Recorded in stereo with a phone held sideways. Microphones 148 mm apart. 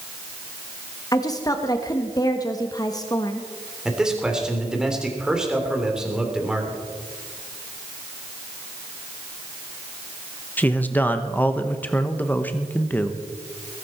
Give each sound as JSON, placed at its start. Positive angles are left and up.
{"t": 1.1, "sound": "a woman speaking", "side_deg": 25, "distance_m": 1.3}
{"t": 3.9, "sound": "a man speaking", "side_deg": -5, "distance_m": 3.0}
{"t": 10.6, "sound": "a man speaking", "side_deg": 10, "distance_m": 1.0}